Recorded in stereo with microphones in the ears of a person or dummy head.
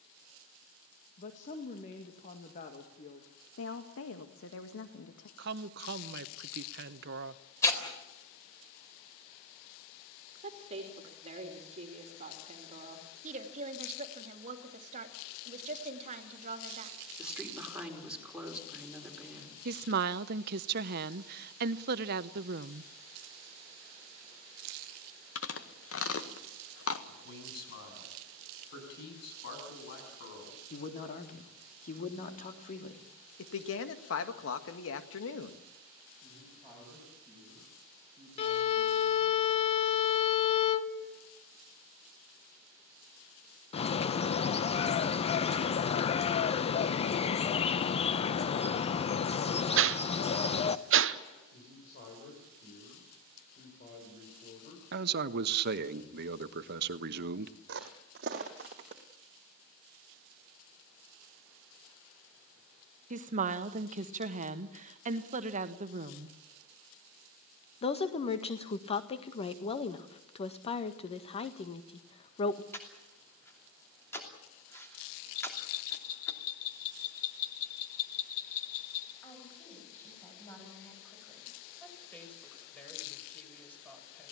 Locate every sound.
1.2 s a woman speaking: 45° left (ahead or behind), 2 m
3.6 s a woman speaking: 75° left (ahead or behind), 1.6 m
5.4 s a woman speaking: 55° right (ahead or behind), 0.9 m
7.6 s tearing paper: 25° left (ahead or behind), 4 m
10.4 s a woman speaking: 40° right (ahead or behind), 2.5 m
13.2 s a woman speaking: 40° right (ahead or behind), 2.5 m
17.2 s a woman speaking: centre (ahead or behind), 5 m
19.6 s a woman speaking: 50° right (ahead or behind), 0.8 m
25.4 s chewing: 70° left (ahead or behind), 1.7 m
27.1 s a man speaking: 75° left (ahead or behind), 9 m
30.7 s a man speaking: 40° left (ahead or behind), 3 m
33.4 s a man speaking: 85° left, 1.6 m
36.2 s a man speaking: 5° left (ahead or behind), 9 m
38.4 s a violin: 40° left (ahead or behind), 1.3 m
43.7 s a bird: 30° left (ahead or behind), 0.7 m
49.8 s a whoosh: 60° right (ahead or behind), 0.7 m
51.5 s a man speaking: 60° left (ahead or behind), 7 m
54.9 s a man speaking: 55° right (ahead or behind), 1.0 m
57.7 s footsteps: 55° right (ahead or behind), 2 m; by 59.0 s 30° right (ahead or behind), 2.0 m
63.1 s a woman speaking: 45° right (ahead or behind), 1.4 m
67.8 s a woman speaking: 30° left (ahead or behind), 1.6 m
72.7 s breathing: 10° left (ahead or behind), 2.5 m
75.3 s a bell: 60° left (ahead or behind), 2 m
79.2 s a woman speaking: 10° left (ahead or behind), 9.5 m
81.8 s a woman speaking: 10° left (ahead or behind), 6.5 m